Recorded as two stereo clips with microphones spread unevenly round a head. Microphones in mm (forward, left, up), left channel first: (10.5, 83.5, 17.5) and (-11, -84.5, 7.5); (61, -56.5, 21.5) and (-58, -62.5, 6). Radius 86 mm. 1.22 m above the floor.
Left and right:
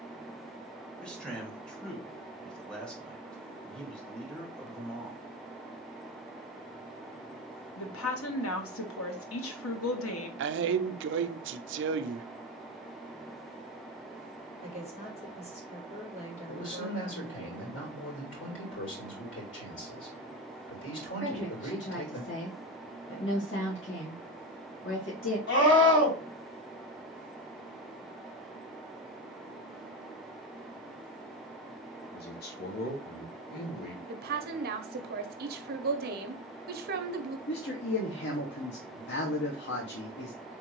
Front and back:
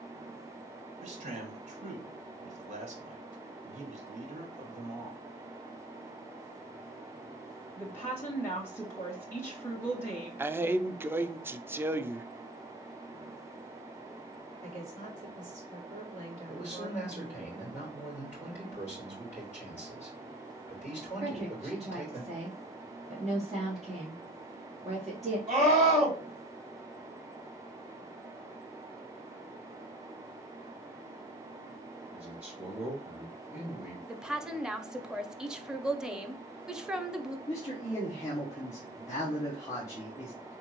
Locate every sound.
1.0 s a man speaking: 170° left, 1.4 m
7.8 s a woman speaking: 85° left, 1.0 m
10.4 s a man speaking: 105° right, 0.5 m
14.6 s a woman speaking: 135° left, 2.5 m
16.5 s a man speaking: 105° left, 3 m
21.2 s a woman speaking: 95° left, 1.7 m
25.5 s a scream: 105° left, 3 m
32.1 s a man speaking: 110° left, 1.1 m
34.1 s a woman speaking: 100° right, 0.9 m
37.5 s a man speaking: 75° left, 0.8 m